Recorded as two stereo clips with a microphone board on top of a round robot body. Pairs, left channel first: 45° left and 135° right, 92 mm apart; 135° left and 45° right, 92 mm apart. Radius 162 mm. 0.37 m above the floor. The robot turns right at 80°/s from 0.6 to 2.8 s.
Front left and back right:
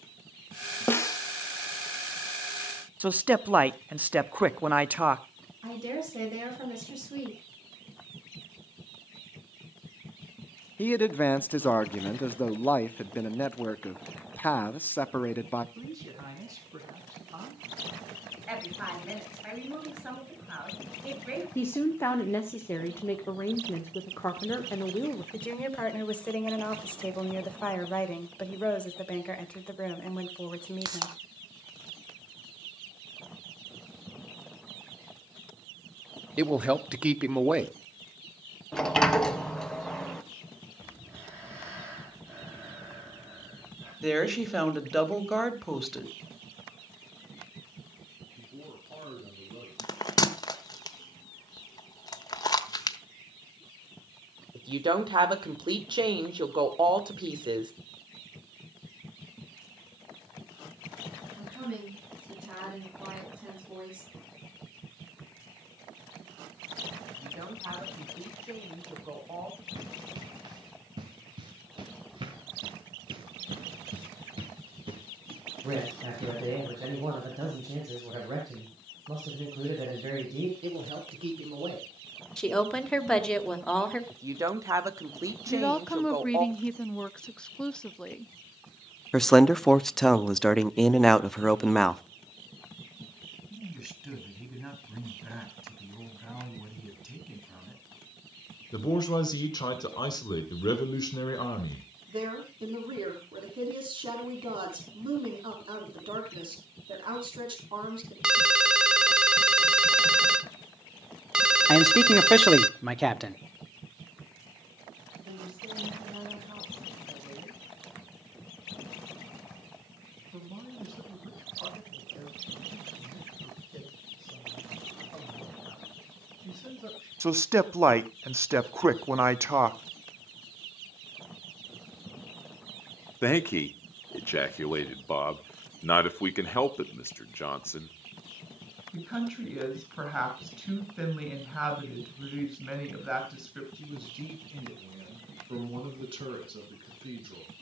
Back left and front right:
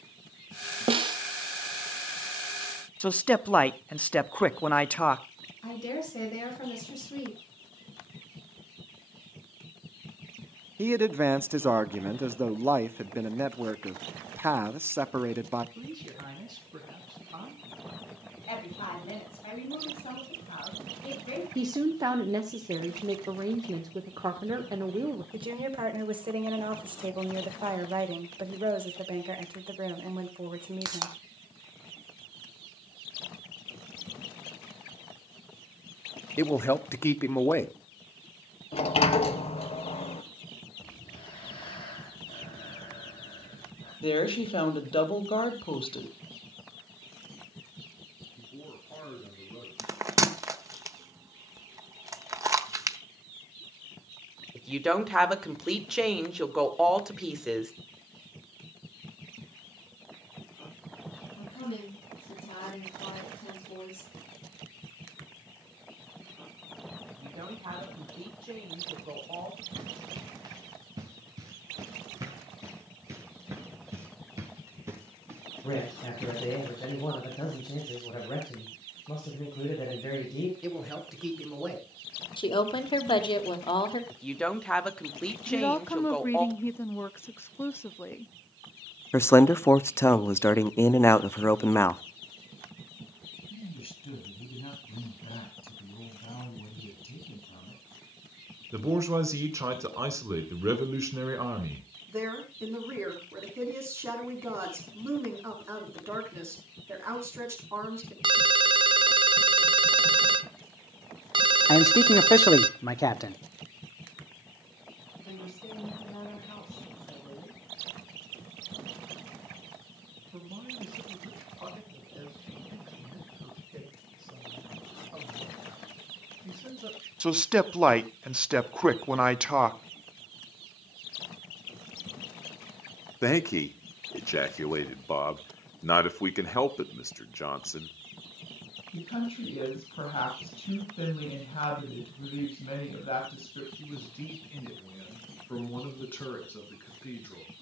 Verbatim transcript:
So step light and step quick when I talk. I dare say they are from Mister Sweet. He had advanced his argument as though life had been a network of paths separated by... Please, Your Highness, perhaps I... Every five minutes, by removing some of the clouds, it breaks. He soon found it necessary to make arrangements with a carpenter and a wheelwright. The junior partner was sitting at an office table near the fire writing, but he rose as the banker entered the room and went forward to meet him. It will help to keep him away. There she found a double guard posted. If you don't have a complete change, you'll go all to pieces. I'm coming, said Tad in a quiet, tense voice. If you don't have a complete change, you'll go all to pieces. Rift, after a day in which any one of a dozen chances would have wrecked him, must have concluded that in very deep, it will help to keep him away. She opened her budget with all her... If you don't have a complete change, the outcome of reading Heathen works exclusively. Her slender forked tongue was darting in and out of her open mouth. He understood that he did not bring back to the old valley what he had taken from it. The bourgeoisie tried to isolate the revolutionary army. There, in the rear, were the hideous, shadowy gods looming up out of the darkness, their outstretched arms... I am speaking officially, my captain. And you're staying at the Manor House, is that it? Her mind is such a rich particle as she thinks she hits her head some somewhere. She sends up... So step light and step quick when I talk. Thank ye, ejaculated Bob. Not if we can help it, Mister Johnson. The country is, perhaps, too thinly inhabited to produce many of that description. She was deep in it when, from one of the turrets of the cathedral,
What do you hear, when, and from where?
0.9 s a snare drum: 25° right, 0.5 m; by 1.2 s straight ahead, 0.5 m
3.0 s a man speaking: 175° right, 0.8 m
5.6 s a woman speaking: straight behind, 7.5 m
10.8 s a man speaking: 5° right, 0.9 m
15.8 s a man speaking: 85° right, 6 m
18.5 s a woman speaking: 150° left, 8 m
21.6 s a woman speaking: 15° right, 1.7 m
25.3 s a woman speaking: 30° right, 3 m
30.8 s a pop: 90° right, 1.4 m
36.4 s a man speaking: 160° left, 1.0 m
38.7 s a sliding door: 130° left, 0.8 m
40.8 s breathing: 160° left, 8 m
44.0 s a woman speaking: 135° left, 2.5 m
48.4 s a man speaking: 160° right, 7.5 m
49.8 s a bell: 5° left, 1.4 m
54.5 s a woman speaking: 130° right, 2.5 m
61.4 s a woman speaking: 150° left, 10 m
67.0 s a woman speaking: 75° right, 4.5 m
69.8 s running footsteps: 90° right, 2.5 m; by 76.4 s 110° right, 5.5 m
75.6 s a man speaking: straight behind, 4.5 m
80.6 s a man speaking: 130° right, 5.5 m
82.4 s a woman speaking: 125° left, 2 m
84.1 s a woman speaking: 150° right, 1.6 m
85.5 s a woman speaking: 115° left, 0.9 m
89.1 s a man speaking: 125° left, 0.8 m
93.5 s a man speaking: 140° left, 5 m
98.7 s a man speaking: 10° left, 3 m
102.1 s a woman speaking: 105° right, 6 m
108.2 s a ringtone: 55° right, 0.9 m
111.7 s a man speaking: 130° left, 1.0 m
115.2 s a woman speaking: 170° right, 6.5 m
120.3 s a man speaking: 90° right, 5 m
127.2 s a man speaking: 115° right, 1.0 m
133.2 s a man speaking: 95° left, 1.1 m
138.9 s a woman speaking: 140° left, 4.5 m
143.8 s a man speaking: 155° right, 6.5 m